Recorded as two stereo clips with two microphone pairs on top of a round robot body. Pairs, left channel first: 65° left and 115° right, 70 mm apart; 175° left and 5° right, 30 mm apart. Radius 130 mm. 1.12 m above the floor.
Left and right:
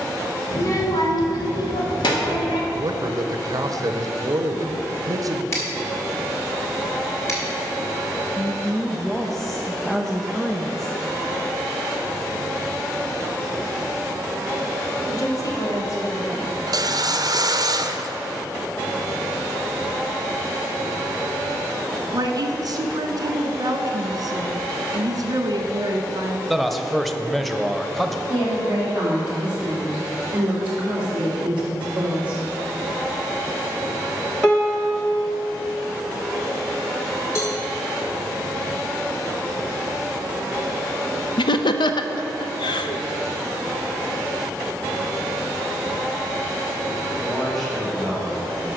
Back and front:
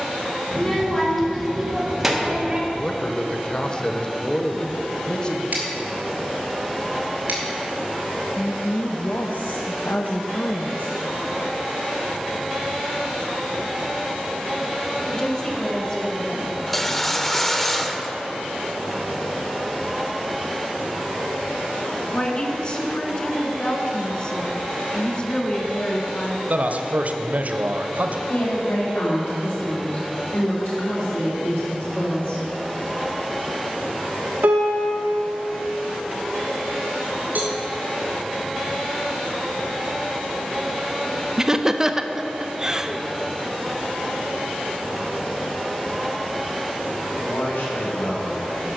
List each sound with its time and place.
0.5 s a child speaking: 105° left, 2 m; by 2.6 s 65° left, 2 m
2.7 s a man speaking: 130° right, 1.0 m
5.5 s scissors: 20° left, 1.9 m
8.4 s a woman speaking: 155° left, 0.7 m
15.1 s a woman speaking: 110° left, 1.8 m
16.7 s a whoosh: 105° right, 0.7 m
22.1 s a woman speaking: 130° right, 1.5 m
26.5 s a man speaking: 25° right, 1.0 m
28.3 s a woman speaking: 175° left, 2.5 m
34.4 s a piano: 5° right, 0.7 m
37.4 s a cowbell: 20° left, 1.2 m
41.4 s laughter: 65° left, 0.6 m
47.1 s a man speaking: 150° left, 2.5 m